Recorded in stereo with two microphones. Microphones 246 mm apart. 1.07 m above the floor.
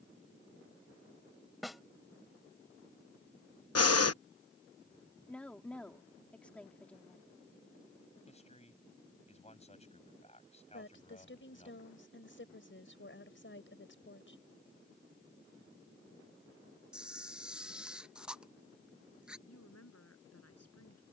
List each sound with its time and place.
1.6 s a snare drum: centre (ahead or behind)
3.8 s breathing: 80° left
5.3 s a woman speaking: 5° left (ahead or behind)
8.3 s a man speaking: 25° left (ahead or behind)
10.7 s a woman speaking: 50° left (ahead or behind)
16.9 s a camera shutter: 5° right (ahead or behind)
19.5 s a woman speaking: 80° left